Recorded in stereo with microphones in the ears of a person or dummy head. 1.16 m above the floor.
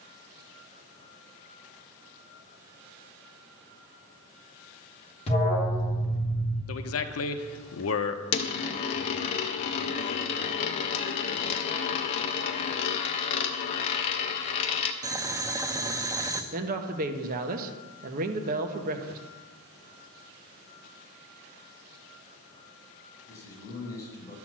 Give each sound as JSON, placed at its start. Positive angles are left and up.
{"t": 5.3, "sound": "an alarm", "side_deg": 35, "distance_m": 3.0}
{"t": 6.7, "sound": "a man speaking", "side_deg": 70, "distance_m": 0.9}
{"t": 8.3, "sound": "a dropped coin", "side_deg": 30, "distance_m": 0.5}
{"t": 15.0, "sound": "boiling", "side_deg": -15, "distance_m": 0.6}
{"t": 16.5, "sound": "a woman speaking", "side_deg": -45, "distance_m": 1.2}
{"t": 23.3, "sound": "a man speaking", "side_deg": 15, "distance_m": 4.5}